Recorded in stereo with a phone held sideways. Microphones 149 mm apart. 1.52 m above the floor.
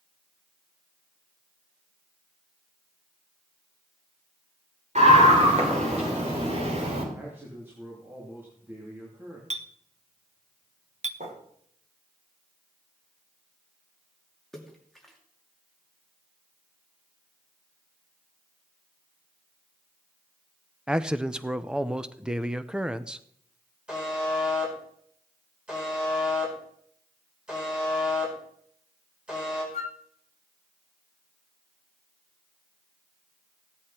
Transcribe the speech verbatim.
Accidents were of almost daily occurrence. Accidents were of almost daily occurrence.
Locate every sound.
5.0 s a scream: 50° right (ahead or behind), 7 m; by 7.0 s 45° right (ahead or behind), 8 m
7.1 s a man speaking: 15° right (ahead or behind), 3 m
9.5 s a clink: 50° right (ahead or behind), 0.7 m
11.2 s writing: 60° right (ahead or behind), 9.5 m
14.5 s a splash: 5° left (ahead or behind), 2.5 m
20.9 s a man speaking: 5° right (ahead or behind), 0.7 m
23.9 s a buzzer: 5° right (ahead or behind), 5 m
29.7 s a flute: 50° left (ahead or behind), 1.7 m